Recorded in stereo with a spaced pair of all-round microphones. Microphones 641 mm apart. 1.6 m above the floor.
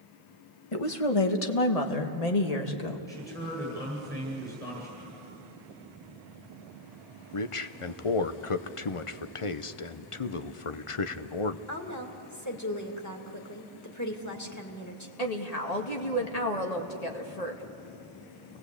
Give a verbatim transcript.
It was related to my mother many years ago. She turned in unfeigned astonishment. Rich and poor cook too much for taste and too little for nutrition or... Oh no, said Julia Cloud quickly, the pretty flush coming in her cheek. Anyhow, I'll give you an hour alone together for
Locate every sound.
0.7 s a woman speaking: 50° left (ahead or behind), 1.6 m; by 3.0 s 80° left, 2 m
3.1 s a man speaking: 5° left (ahead or behind), 9 m
7.3 s a man speaking: 55° left (ahead or behind), 0.9 m
11.7 s a woman speaking: 25° left (ahead or behind), 2.5 m
15.2 s a woman speaking: 75° left (ahead or behind), 2.5 m